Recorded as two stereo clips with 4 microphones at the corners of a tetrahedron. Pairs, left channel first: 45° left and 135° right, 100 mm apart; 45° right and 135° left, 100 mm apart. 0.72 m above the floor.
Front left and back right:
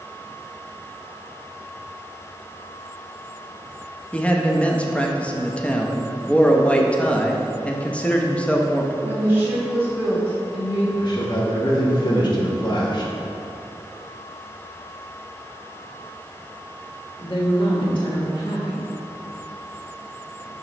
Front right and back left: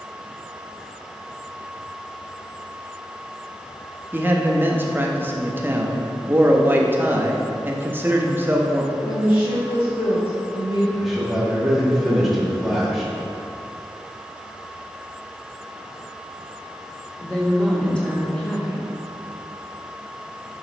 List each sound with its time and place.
4.1 s a man speaking: 105° left, 0.6 m
9.0 s a woman speaking: 70° right, 1.6 m
11.0 s a man speaking: 50° left, 1.3 m
17.2 s a woman speaking: 30° left, 1.6 m